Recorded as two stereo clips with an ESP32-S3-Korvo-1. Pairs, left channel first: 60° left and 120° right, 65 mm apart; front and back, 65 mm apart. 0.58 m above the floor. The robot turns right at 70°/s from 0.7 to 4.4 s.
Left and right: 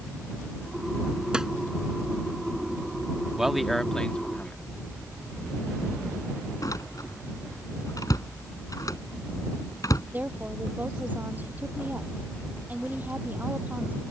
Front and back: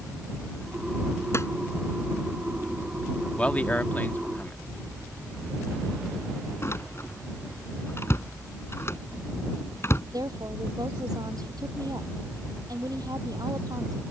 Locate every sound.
1.3 s a snare drum: 45° right; by 1.5 s 35° right
3.4 s a man speaking: 50° right; by 4.6 s 25° left
6.6 s a door slam: 45° left
10.1 s a woman speaking: straight behind